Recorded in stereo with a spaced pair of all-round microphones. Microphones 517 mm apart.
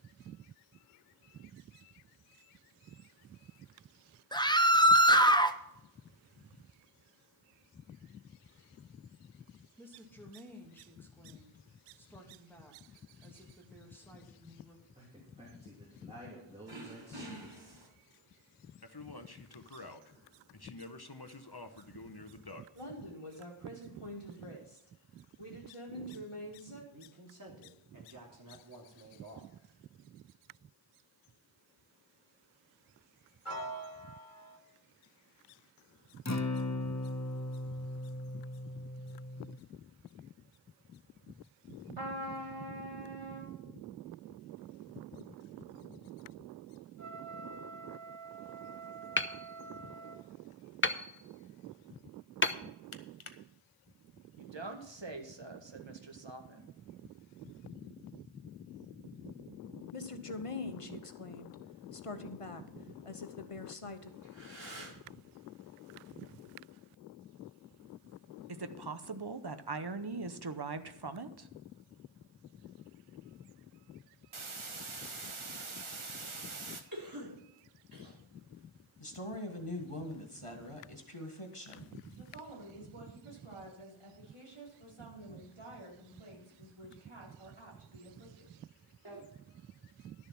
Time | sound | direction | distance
4.3 | a scream | 10° left (ahead or behind) | 0.8 m
9.8 | a woman speaking | 5° left (ahead or behind) | 2.5 m
14.9 | a man speaking | 10° right (ahead or behind) | 3 m
16.7 | throat clearing | 55° right (ahead or behind) | 3 m
18.8 | a man speaking | 45° left (ahead or behind) | 0.8 m
22.8 | a woman speaking | 70° left (ahead or behind) | 1.7 m
26.9 | a man speaking | 35° right (ahead or behind) | 3 m
33.5 | a piano | 65° left (ahead or behind) | 2 m
36.2 | a guitar | 30° left (ahead or behind) | 0.7 m
42.0 | a trumpet | 75° right (ahead or behind) | 3 m
47.0 | a trumpet | 35° right (ahead or behind) | 1.7 m
49.2 | hammering | 25° left (ahead or behind) | 0.6 m
52.9 | crushing | 70° left (ahead or behind) | 0.8 m
54.4 | a woman speaking | 55° right (ahead or behind) | 1.6 m
59.9 | a woman speaking | 85° left | 1.0 m
64.2 | breathing | 85° right | 5 m
68.5 | a woman speaking | 50° right (ahead or behind) | 0.9 m
74.3 | a hiss | 65° right (ahead or behind) | 1.2 m
76.9 | a cough | 40° right (ahead or behind) | 4.5 m
79.0 | a woman speaking | 75° left (ahead or behind) | 2 m
82.2 | a woman speaking | 75° right (ahead or behind) | 4 m
89.0 | a drawer | 45° right (ahead or behind) | 2.5 m